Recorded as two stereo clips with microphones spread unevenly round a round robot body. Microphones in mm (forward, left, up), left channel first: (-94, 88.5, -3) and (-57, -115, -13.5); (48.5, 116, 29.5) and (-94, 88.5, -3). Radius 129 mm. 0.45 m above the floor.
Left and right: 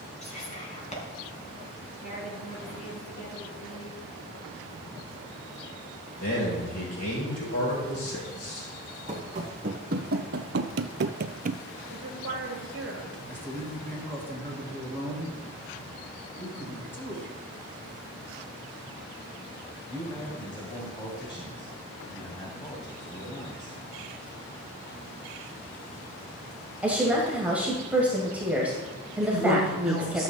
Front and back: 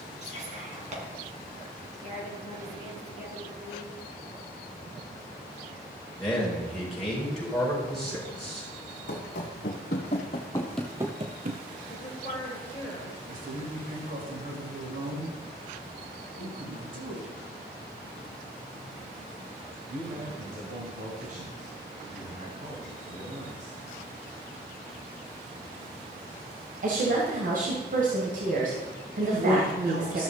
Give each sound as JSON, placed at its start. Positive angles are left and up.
{"t": 0.2, "sound": "whispering", "azimuth_deg": 155, "distance_m": 4.0}
{"t": 2.0, "sound": "a woman speaking", "azimuth_deg": 155, "distance_m": 5.0}
{"t": 6.2, "sound": "a man speaking", "azimuth_deg": 100, "distance_m": 5.0}
{"t": 9.1, "sound": "running footsteps", "azimuth_deg": -15, "distance_m": 1.4}
{"t": 11.9, "sound": "a woman speaking", "azimuth_deg": -55, "distance_m": 1.8}
{"t": 13.3, "sound": "a man speaking", "azimuth_deg": 180, "distance_m": 4.5}
{"t": 19.9, "sound": "a man speaking", "azimuth_deg": 170, "distance_m": 2.0}
{"t": 26.8, "sound": "a woman speaking", "azimuth_deg": -160, "distance_m": 2.0}
{"t": 29.2, "sound": "a woman speaking", "azimuth_deg": -165, "distance_m": 4.5}